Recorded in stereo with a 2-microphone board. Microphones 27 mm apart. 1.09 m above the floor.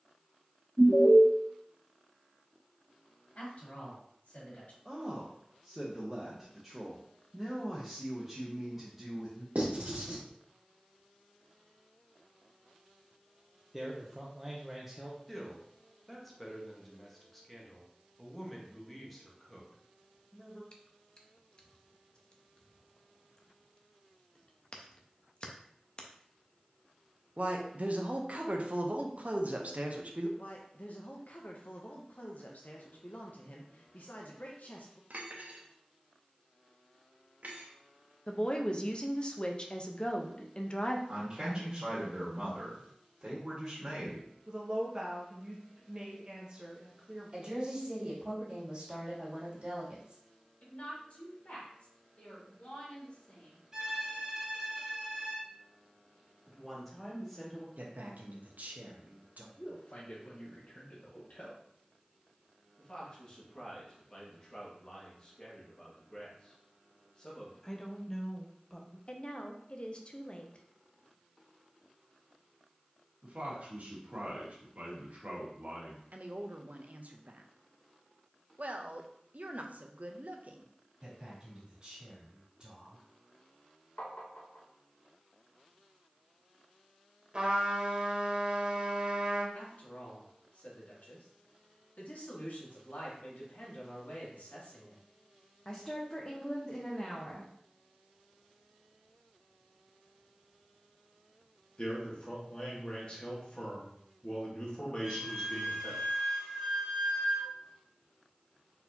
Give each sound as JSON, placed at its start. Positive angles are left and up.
{"t": 0.8, "sound": "an alarm", "side_deg": -50, "distance_m": 1.5}
{"t": 3.4, "sound": "a man speaking", "side_deg": 60, "distance_m": 2.0}
{"t": 4.8, "sound": "a man speaking", "side_deg": -5, "distance_m": 0.8}
{"t": 9.6, "sound": "writing", "side_deg": -65, "distance_m": 1.7}
{"t": 13.7, "sound": "a man speaking", "side_deg": -10, "distance_m": 0.7}
{"t": 15.3, "sound": "a man speaking", "side_deg": 5, "distance_m": 1.2}
{"t": 20.7, "sound": "chewing", "side_deg": 35, "distance_m": 0.6}
{"t": 27.4, "sound": "a man speaking", "side_deg": -65, "distance_m": 0.8}
{"t": 30.4, "sound": "a man speaking", "side_deg": 70, "distance_m": 0.6}
{"t": 35.1, "sound": "cutlery clinking", "side_deg": -65, "distance_m": 0.8}
{"t": 38.3, "sound": "a woman speaking", "side_deg": 35, "distance_m": 0.6}
{"t": 41.1, "sound": "a man speaking", "side_deg": -30, "distance_m": 1.5}
{"t": 44.5, "sound": "a woman speaking", "side_deg": -35, "distance_m": 1.2}
{"t": 47.3, "sound": "a woman speaking", "side_deg": -35, "distance_m": 2.5}
{"t": 50.6, "sound": "a woman speaking", "side_deg": 50, "distance_m": 2.5}
{"t": 53.7, "sound": "a violin", "side_deg": -15, "distance_m": 1.5}
{"t": 56.5, "sound": "a woman speaking", "side_deg": 5, "distance_m": 1.9}
{"t": 57.8, "sound": "a man speaking", "side_deg": -75, "distance_m": 1.0}
{"t": 59.6, "sound": "a man speaking", "side_deg": 50, "distance_m": 0.8}
{"t": 62.8, "sound": "a man speaking", "side_deg": 25, "distance_m": 1.7}
{"t": 67.6, "sound": "a woman speaking", "side_deg": 15, "distance_m": 0.7}
{"t": 69.1, "sound": "a woman speaking", "side_deg": 35, "distance_m": 0.6}
{"t": 73.2, "sound": "a man speaking", "side_deg": -65, "distance_m": 1.7}
{"t": 76.1, "sound": "a woman speaking", "side_deg": -65, "distance_m": 0.6}
{"t": 81.0, "sound": "a man speaking", "side_deg": -35, "distance_m": 3.0}
{"t": 84.0, "sound": "tapping", "side_deg": 60, "distance_m": 0.9}
{"t": 87.3, "sound": "a trumpet", "side_deg": -30, "distance_m": 0.9}
{"t": 89.5, "sound": "a man speaking", "side_deg": 70, "distance_m": 1.6}
{"t": 95.7, "sound": "a woman speaking", "side_deg": 25, "distance_m": 0.8}
{"t": 101.8, "sound": "a man speaking", "side_deg": 35, "distance_m": 1.6}
{"t": 105.0, "sound": "a flute", "side_deg": -20, "distance_m": 2.5}